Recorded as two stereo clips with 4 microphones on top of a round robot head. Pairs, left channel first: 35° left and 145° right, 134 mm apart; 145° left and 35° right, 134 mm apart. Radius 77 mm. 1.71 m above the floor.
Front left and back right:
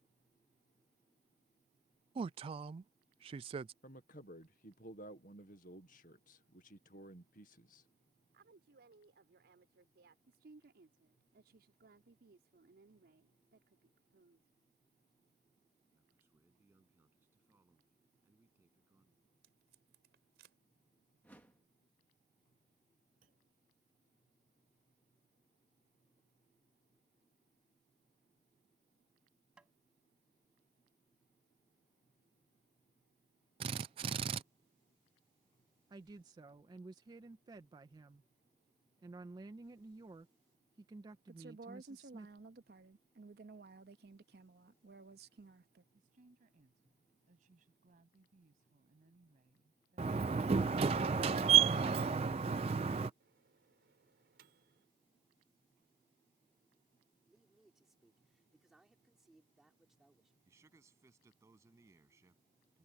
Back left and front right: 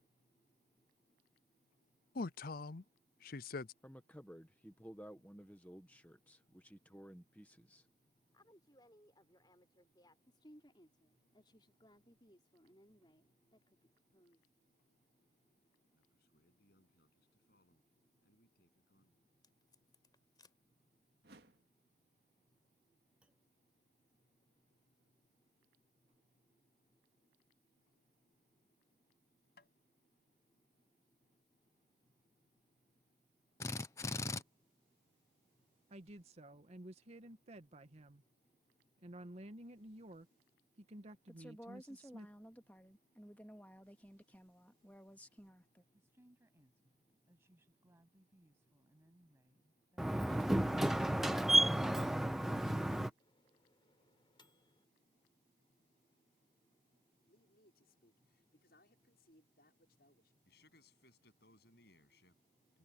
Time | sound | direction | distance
2.1 | a man speaking | 165° left | ?
3.8 | a man speaking | 65° left | ?
8.3 | a woman speaking | 155° right | ?
10.3 | a woman speaking | 155° right | ?
15.9 | a man speaking | 140° left | ?
19.4 | tape being pulled | 150° right | ?
21.2 | a whoosh | 45° right | ?
23.2 | a clunk | 120° right | ?
29.6 | tapping | 135° left | ?
33.6 | a drill | 160° right | ?
35.9 | a woman speaking | 80° right | ?
41.3 | a woman speaking | 135° right | ?
45.9 | a woman speaking | 110° right | ?
50.0 | a door slam | 125° right | ?
53.2 | a microwave | 155° right | ?
57.3 | a man speaking | 130° left | ?
60.5 | a man speaking | 145° left | ?